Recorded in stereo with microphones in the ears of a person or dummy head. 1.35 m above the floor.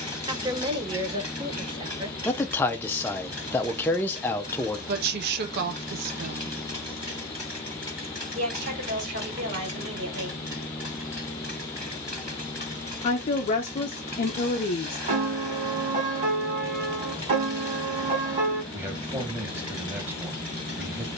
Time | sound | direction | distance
0.3 | a woman speaking | 20° right (ahead or behind) | 0.8 m
2.2 | a man speaking | 15° left (ahead or behind) | 0.5 m
4.9 | a woman speaking | 55° right (ahead or behind) | 0.6 m
8.3 | a woman speaking | 45° right (ahead or behind) | 1.7 m
13.0 | a woman speaking | 40° left (ahead or behind) | 0.5 m
15.1 | a piano | 40° right (ahead or behind) | 2 m
18.7 | a man speaking | 15° right (ahead or behind) | 1.4 m